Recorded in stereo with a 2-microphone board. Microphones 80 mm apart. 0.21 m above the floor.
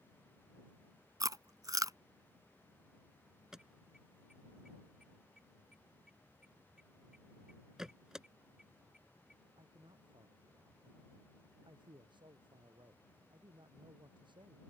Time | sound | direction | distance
1.2 | chewing | 50° right (ahead or behind) | ?
3.5 | an alarm | 10° right (ahead or behind) | ?
9.6 | a man speaking | 80° right | ?